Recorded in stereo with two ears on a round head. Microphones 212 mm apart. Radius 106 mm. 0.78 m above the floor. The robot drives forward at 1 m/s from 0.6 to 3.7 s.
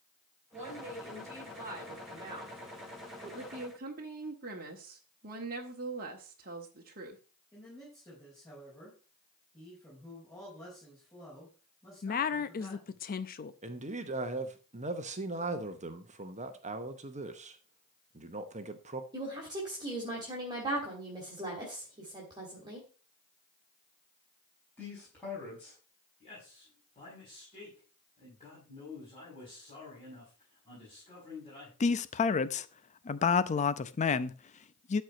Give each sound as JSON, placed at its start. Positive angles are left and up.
{"t": 0.5, "sound": "a woman speaking", "side_deg": -10, "distance_m": 4.0}
{"t": 7.5, "sound": "a man speaking", "side_deg": 15, "distance_m": 5.5}
{"t": 12.0, "sound": "a woman speaking", "side_deg": 40, "distance_m": 0.6}
{"t": 13.6, "sound": "a man speaking", "side_deg": -30, "distance_m": 0.9}
{"t": 19.1, "sound": "a woman speaking", "side_deg": -20, "distance_m": 2.5}
{"t": 24.8, "sound": "a man speaking", "side_deg": 5, "distance_m": 5.0}
{"t": 26.2, "sound": "a man speaking", "side_deg": 25, "distance_m": 5.5}
{"t": 31.8, "sound": "a man speaking", "side_deg": 30, "distance_m": 0.6}